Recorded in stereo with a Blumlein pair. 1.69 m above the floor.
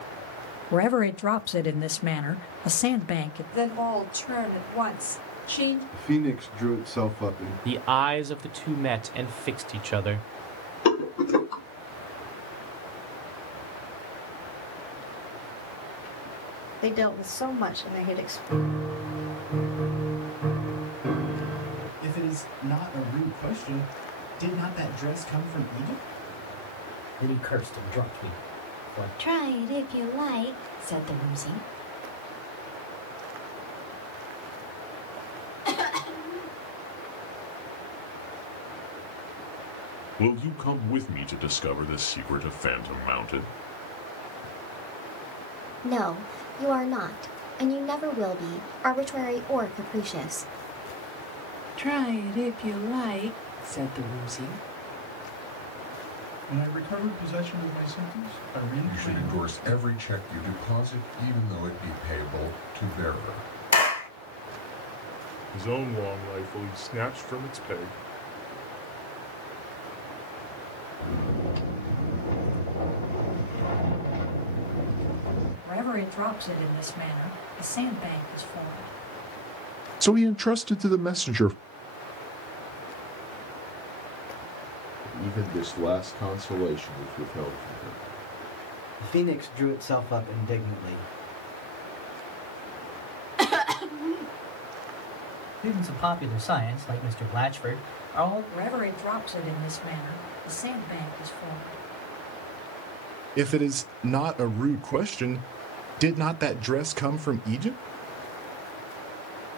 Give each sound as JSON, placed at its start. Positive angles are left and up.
{"t": 0.7, "sound": "a man speaking", "azimuth_deg": 45, "distance_m": 0.6}
{"t": 3.5, "sound": "a woman speaking", "azimuth_deg": 70, "distance_m": 2.5}
{"t": 5.9, "sound": "a man speaking", "azimuth_deg": -5, "distance_m": 1.7}
{"t": 7.7, "sound": "a man speaking", "azimuth_deg": -35, "distance_m": 0.6}
{"t": 10.8, "sound": "a rattle", "azimuth_deg": 50, "distance_m": 1.6}
{"t": 16.8, "sound": "a woman speaking", "azimuth_deg": 60, "distance_m": 1.9}
{"t": 18.5, "sound": "a piano", "azimuth_deg": 0, "distance_m": 1.2}
{"t": 22.0, "sound": "a man speaking", "azimuth_deg": 50, "distance_m": 2.5}
{"t": 27.2, "sound": "a man speaking", "azimuth_deg": 60, "distance_m": 3.0}
{"t": 29.2, "sound": "a woman speaking", "azimuth_deg": 55, "distance_m": 2.5}
{"t": 35.6, "sound": "a cough", "azimuth_deg": 50, "distance_m": 2.0}
{"t": 40.2, "sound": "a man speaking", "azimuth_deg": 60, "distance_m": 0.6}
{"t": 45.8, "sound": "a woman speaking", "azimuth_deg": 0, "distance_m": 1.4}
{"t": 51.8, "sound": "a woman speaking", "azimuth_deg": 5, "distance_m": 1.8}
{"t": 56.5, "sound": "a man speaking", "azimuth_deg": 50, "distance_m": 2.5}
{"t": 58.9, "sound": "a man speaking", "azimuth_deg": 55, "distance_m": 3.0}
{"t": 63.7, "sound": "a clap", "azimuth_deg": 70, "distance_m": 4.0}
{"t": 65.5, "sound": "a man speaking", "azimuth_deg": 5, "distance_m": 1.1}
{"t": 71.0, "sound": "snoring", "azimuth_deg": 70, "distance_m": 3.0}
{"t": 75.6, "sound": "a man speaking", "azimuth_deg": 65, "distance_m": 3.5}
{"t": 80.0, "sound": "a man speaking", "azimuth_deg": -5, "distance_m": 0.6}
{"t": 85.0, "sound": "a man speaking", "azimuth_deg": 10, "distance_m": 1.1}
{"t": 89.0, "sound": "a man speaking", "azimuth_deg": 60, "distance_m": 1.5}
{"t": 93.4, "sound": "a cough", "azimuth_deg": -10, "distance_m": 0.8}
{"t": 95.6, "sound": "a man speaking", "azimuth_deg": 35, "distance_m": 2.0}
{"t": 98.5, "sound": "a man speaking", "azimuth_deg": 60, "distance_m": 2.0}
{"t": 103.4, "sound": "a man speaking", "azimuth_deg": -30, "distance_m": 0.6}